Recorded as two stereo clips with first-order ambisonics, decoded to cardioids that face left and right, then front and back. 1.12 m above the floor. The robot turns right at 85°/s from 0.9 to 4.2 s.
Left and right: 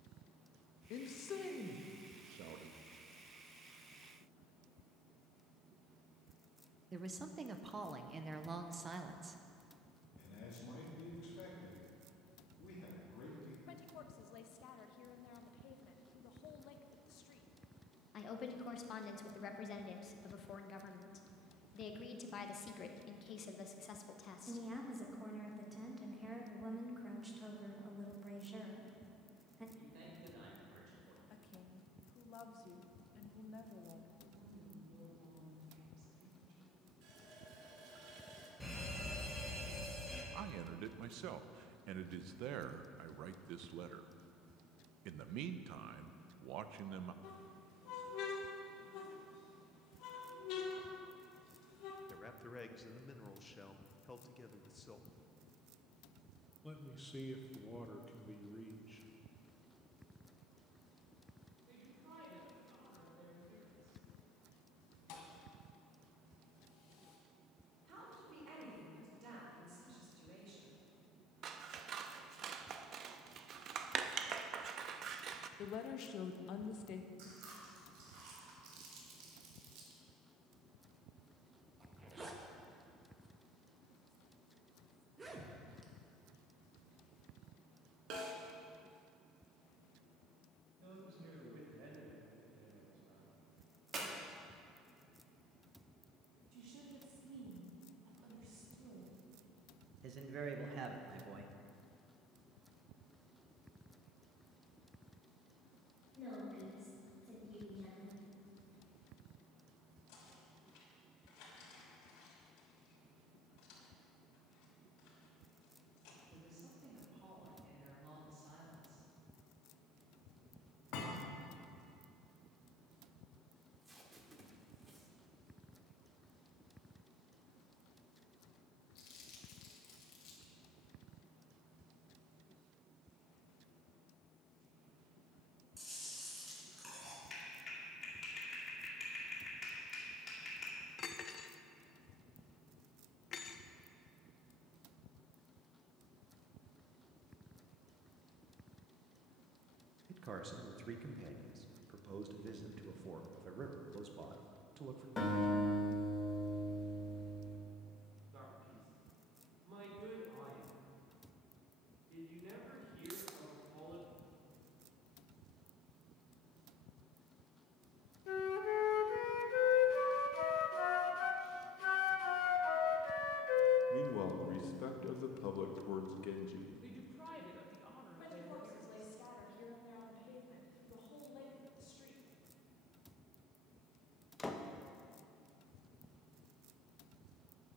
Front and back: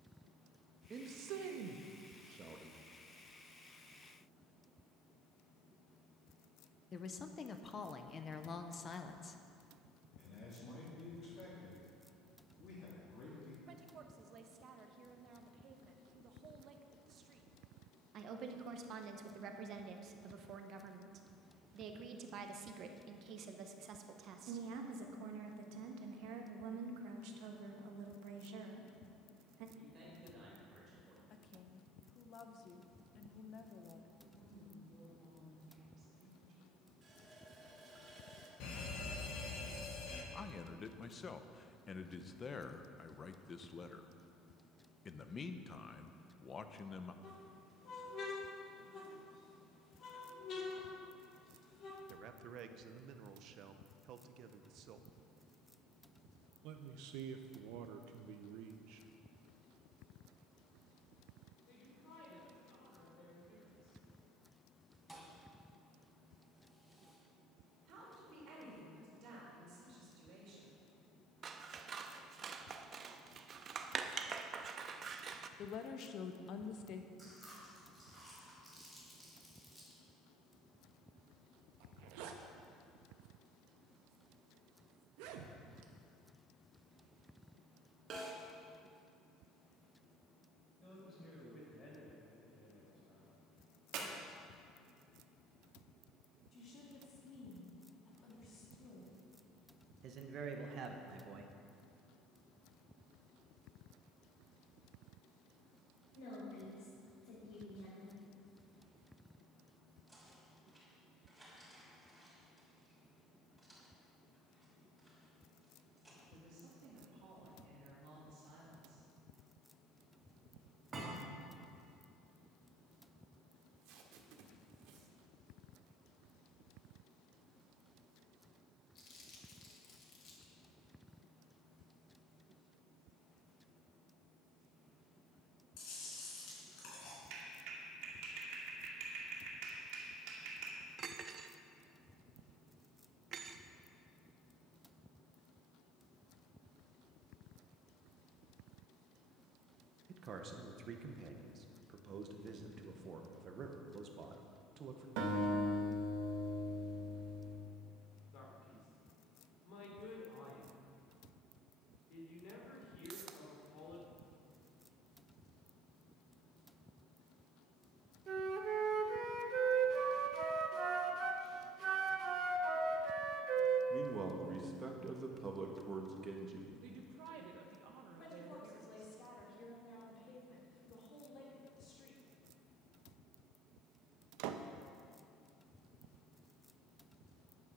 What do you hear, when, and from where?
0.9 s a man speaking: 115° left, 0.9 m; by 2.8 s 90° right, 0.9 m
6.9 s a woman speaking: 40° right, 0.6 m
10.2 s a man speaking: 50° left, 2 m
13.7 s a woman speaking: 125° left, 1.0 m
18.1 s a woman speaking: 140° left, 0.9 m
24.5 s a woman speaking: 175° right, 1.4 m
29.8 s a man speaking: 120° right, 3.5 m
31.3 s a woman speaking: 45° left, 0.9 m
34.2 s a woman speaking: 120° right, 3.5 m
37.0 s a running tap: 110° right, 1.9 m
38.6 s a fire alarm: straight ahead, 1.8 m
40.3 s a man speaking: 70° right, 0.6 m
47.2 s a squeak: 55° left, 1.8 m
52.1 s a man speaking: 165° left, 0.6 m
56.6 s a man speaking: straight behind, 0.6 m
61.7 s a woman speaking: 40° right, 4.5 m
65.1 s a thud: 90° left, 2.5 m
67.9 s a woman speaking: 135° right, 4.5 m
71.4 s scissors: 130° right, 0.5 m
75.6 s a woman speaking: 45° left, 0.9 m
77.2 s chewing: 90° right, 3 m
78.6 s crumpling: 90° right, 2.5 m
81.8 s a zipper: 165° right, 1.0 m
88.1 s a snare drum: 125° right, 2 m
90.8 s a man speaking: 70° right, 4.5 m
93.9 s a clap: 150° right, 1.7 m
96.5 s a woman speaking: 55° right, 3 m
100.0 s a man speaking: 135° right, 1.0 m
106.2 s a woman speaking: 5° right, 5 m
110.1 s knocking: 95° left, 3.5 m
116.3 s a woman speaking: 150° right, 2 m
120.9 s a thud: 115° left, 3 m
123.6 s tape being pulled: 165° right, 1.3 m
128.9 s crumpling: 55° left, 2.5 m
135.8 s chewing: 10° right, 4 m
137.3 s a clap: 165° left, 2.5 m
141.0 s cutlery clinking: 140° left, 0.6 m
150.1 s a man speaking: 140° right, 1.0 m
155.2 s a guitar: 170° left, 2 m
158.3 s a man speaking: 40° right, 2.5 m
163.1 s a pop: 140° right, 0.6 m
168.3 s a flute: 125° left, 0.9 m
173.9 s a man speaking: 110° left, 1.2 m
176.8 s a woman speaking: 175° right, 0.9 m
178.2 s a woman speaking: 60° left, 2.5 m
184.4 s a door slam: 170° left, 0.7 m